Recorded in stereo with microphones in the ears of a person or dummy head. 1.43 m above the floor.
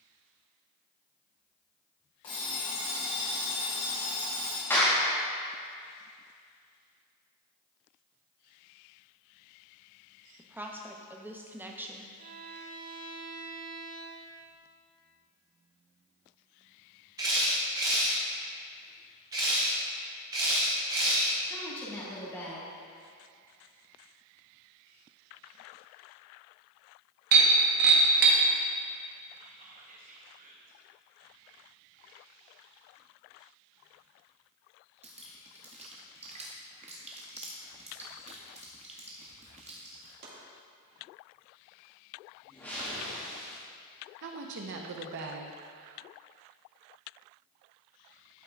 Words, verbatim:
The prospect of this connection in that little bag.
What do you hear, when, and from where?
2.2 s an alarm clock: 20° left (ahead or behind), 0.8 m
4.7 s a clap: 15° left (ahead or behind), 1.6 m
10.4 s a woman speaking: 10° right (ahead or behind), 0.5 m
12.2 s a violin: 40° right (ahead or behind), 0.7 m
17.2 s a camera shutter: 15° right (ahead or behind), 1.0 m
21.5 s a woman speaking: 10° left (ahead or behind), 1.6 m
27.3 s breaking glass: 40° right (ahead or behind), 1.0 m
29.4 s whispering: 35° right (ahead or behind), 1.0 m
35.0 s dripping: 35° right (ahead or behind), 0.7 m
40.2 s chopping: 60° right (ahead or behind), 2 m
42.4 s a whoosh: 10° left (ahead or behind), 1.6 m
44.2 s a woman speaking: 55° right (ahead or behind), 0.7 m